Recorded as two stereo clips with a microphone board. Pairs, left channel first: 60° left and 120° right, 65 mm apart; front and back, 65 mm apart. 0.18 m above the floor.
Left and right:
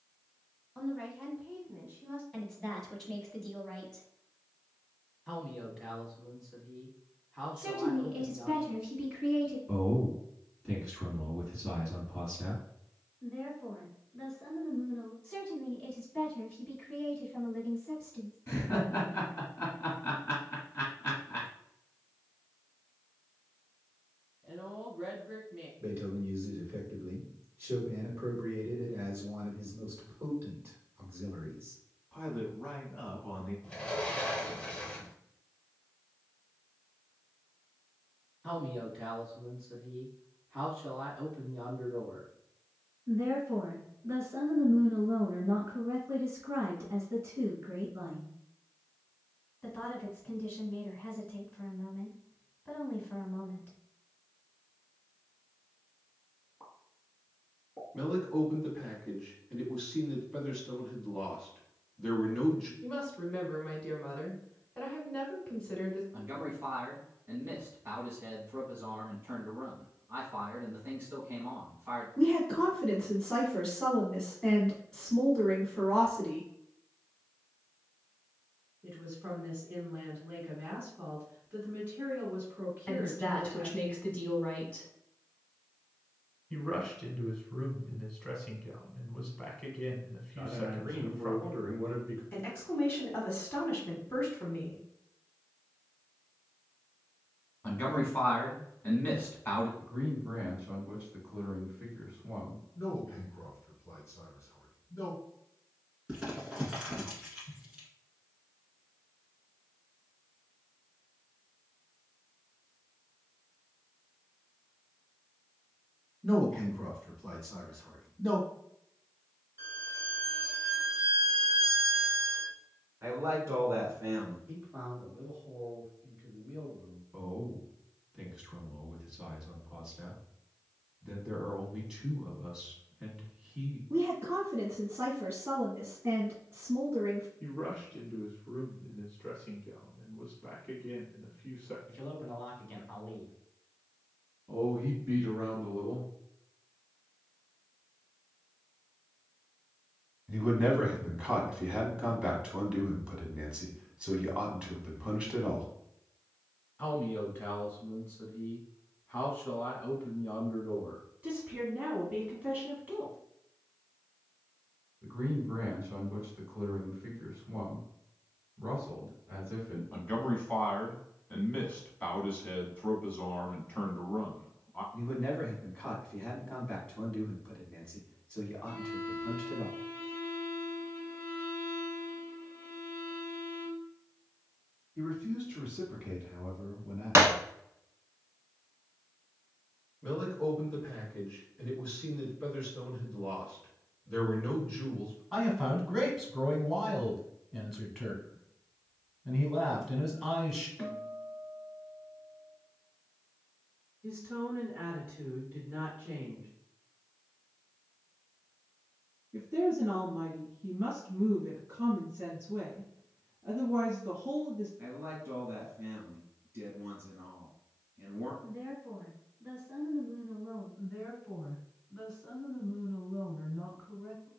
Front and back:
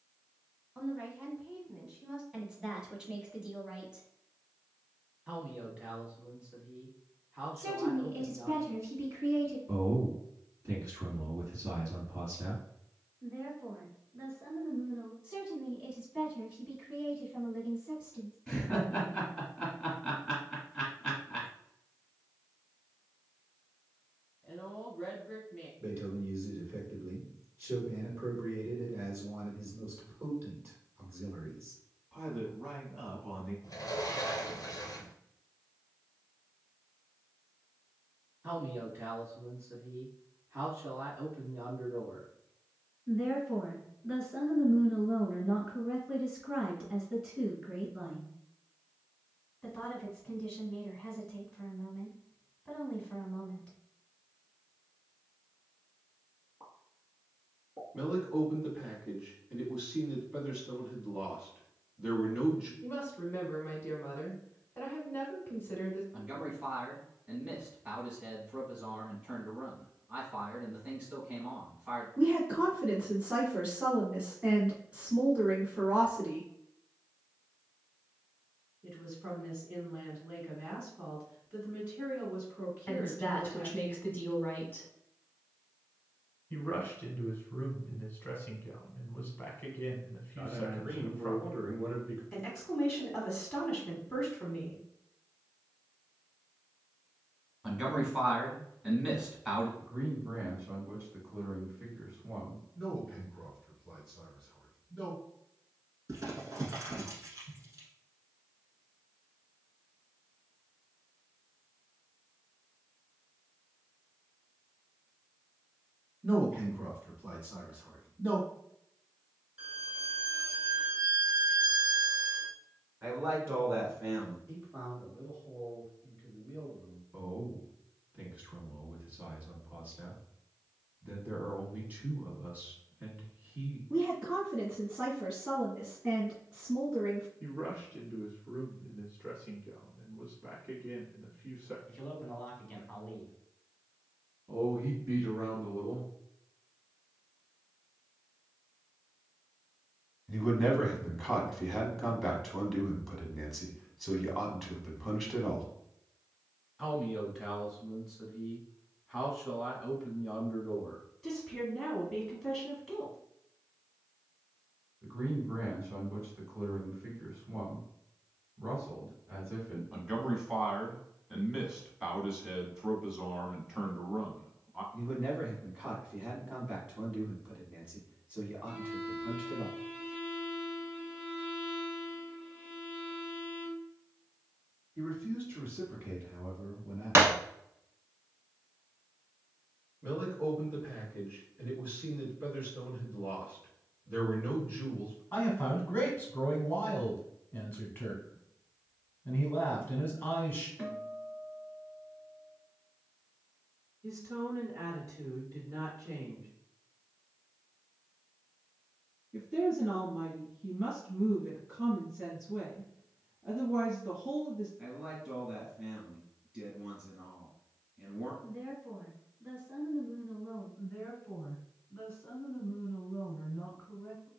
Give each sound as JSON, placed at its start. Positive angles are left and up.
{"t": 0.8, "sound": "a woman speaking", "azimuth_deg": 155, "distance_m": 1.3}
{"t": 2.3, "sound": "a woman speaking", "azimuth_deg": 135, "distance_m": 1.1}
{"t": 5.3, "sound": "a man speaking", "azimuth_deg": 165, "distance_m": 1.0}
{"t": 7.6, "sound": "a woman speaking", "azimuth_deg": 170, "distance_m": 1.6}
{"t": 9.7, "sound": "a man speaking", "azimuth_deg": 150, "distance_m": 2.0}
{"t": 13.2, "sound": "a woman speaking", "azimuth_deg": 155, "distance_m": 1.8}
{"t": 15.2, "sound": "a woman speaking", "azimuth_deg": 120, "distance_m": 1.4}
{"t": 18.5, "sound": "laughter", "azimuth_deg": 90, "distance_m": 1.5}
{"t": 24.4, "sound": "a woman speaking", "azimuth_deg": -65, "distance_m": 1.5}
{"t": 25.8, "sound": "a man speaking", "azimuth_deg": -155, "distance_m": 1.8}
{"t": 32.1, "sound": "a man speaking", "azimuth_deg": 105, "distance_m": 1.7}
{"t": 33.6, "sound": "a sliding door", "azimuth_deg": -10, "distance_m": 0.8}
{"t": 38.4, "sound": "a man speaking", "azimuth_deg": 160, "distance_m": 1.5}
{"t": 43.1, "sound": "a woman speaking", "azimuth_deg": -125, "distance_m": 1.4}
{"t": 49.6, "sound": "a woman speaking", "azimuth_deg": 65, "distance_m": 1.7}
{"t": 56.6, "sound": "a pop", "azimuth_deg": 150, "distance_m": 1.6}
{"t": 57.9, "sound": "a man speaking", "azimuth_deg": 130, "distance_m": 1.2}
{"t": 62.8, "sound": "a woman speaking", "azimuth_deg": -10, "distance_m": 1.1}
{"t": 66.1, "sound": "a man speaking", "azimuth_deg": -125, "distance_m": 1.5}
{"t": 72.2, "sound": "a woman speaking", "azimuth_deg": 130, "distance_m": 1.5}
{"t": 78.8, "sound": "a woman speaking", "azimuth_deg": -155, "distance_m": 1.7}
{"t": 82.9, "sound": "a woman speaking", "azimuth_deg": 20, "distance_m": 1.2}
{"t": 86.5, "sound": "a man speaking", "azimuth_deg": -10, "distance_m": 1.2}
{"t": 90.4, "sound": "a man speaking", "azimuth_deg": -140, "distance_m": 1.8}
{"t": 92.3, "sound": "a woman speaking", "azimuth_deg": 70, "distance_m": 1.0}
{"t": 97.6, "sound": "a man speaking", "azimuth_deg": 105, "distance_m": 1.4}
{"t": 99.8, "sound": "a man speaking", "azimuth_deg": -170, "distance_m": 1.8}
{"t": 102.8, "sound": "a man speaking", "azimuth_deg": 95, "distance_m": 1.6}
{"t": 106.1, "sound": "crumpling", "azimuth_deg": 165, "distance_m": 1.1}
{"t": 116.2, "sound": "a man speaking", "azimuth_deg": 140, "distance_m": 1.4}
{"t": 119.6, "sound": "a violin", "azimuth_deg": -125, "distance_m": 1.9}
{"t": 123.0, "sound": "a man speaking", "azimuth_deg": -145, "distance_m": 1.6}
{"t": 124.5, "sound": "a man speaking", "azimuth_deg": -170, "distance_m": 1.8}
{"t": 127.1, "sound": "a man speaking", "azimuth_deg": 175, "distance_m": 1.3}
{"t": 133.9, "sound": "a woman speaking", "azimuth_deg": -110, "distance_m": 1.6}
{"t": 137.4, "sound": "a man speaking", "azimuth_deg": 135, "distance_m": 1.3}
{"t": 141.9, "sound": "a man speaking", "azimuth_deg": 55, "distance_m": 1.1}
{"t": 144.5, "sound": "a man speaking", "azimuth_deg": -165, "distance_m": 1.4}
{"t": 150.3, "sound": "a man speaking", "azimuth_deg": -90, "distance_m": 1.0}
{"t": 156.8, "sound": "a man speaking", "azimuth_deg": 90, "distance_m": 1.5}
{"t": 161.2, "sound": "a woman speaking", "azimuth_deg": -80, "distance_m": 1.5}
{"t": 165.0, "sound": "a man speaking", "azimuth_deg": -160, "distance_m": 1.9}
{"t": 169.9, "sound": "a man speaking", "azimuth_deg": 105, "distance_m": 1.2}
{"t": 174.9, "sound": "a man speaking", "azimuth_deg": 125, "distance_m": 1.4}
{"t": 178.7, "sound": "a violin", "azimuth_deg": 110, "distance_m": 0.9}
{"t": 184.9, "sound": "a man speaking", "azimuth_deg": 180, "distance_m": 2.0}
{"t": 187.2, "sound": "breaking glass", "azimuth_deg": -150, "distance_m": 0.8}
{"t": 190.0, "sound": "a man speaking", "azimuth_deg": 135, "distance_m": 1.6}
{"t": 195.3, "sound": "a man speaking", "azimuth_deg": -30, "distance_m": 1.2}
{"t": 200.8, "sound": "a guitar", "azimuth_deg": 130, "distance_m": 1.6}
{"t": 204.0, "sound": "a woman speaking", "azimuth_deg": 175, "distance_m": 1.8}
{"t": 209.3, "sound": "a woman speaking", "azimuth_deg": -105, "distance_m": 1.7}
{"t": 214.8, "sound": "a man speaking", "azimuth_deg": -115, "distance_m": 1.9}
{"t": 218.4, "sound": "a woman speaking", "azimuth_deg": -140, "distance_m": 1.5}
{"t": 220.8, "sound": "a woman speaking", "azimuth_deg": -20, "distance_m": 1.6}